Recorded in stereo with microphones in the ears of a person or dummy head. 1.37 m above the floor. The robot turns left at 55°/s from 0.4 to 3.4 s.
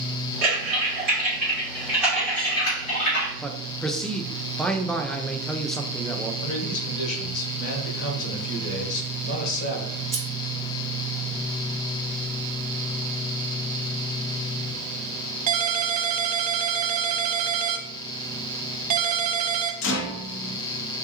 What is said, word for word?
But proceed. By and by, I may tell you something that will... Under these conditions, man becomes in a few days not a Sabbath.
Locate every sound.
0.4 s typing on a keyboard: 80° right, 2 m; by 3.3 s 60° left (ahead or behind), 2 m
3.4 s a man speaking: 5° left (ahead or behind), 0.5 m
6.4 s a man speaking: 75° left (ahead or behind), 1.1 m
9.9 s scissors: centre (ahead or behind), 0.9 m
15.5 s a ringtone: 45° right (ahead or behind), 0.5 m
19.8 s a rattle: 60° left (ahead or behind), 0.5 m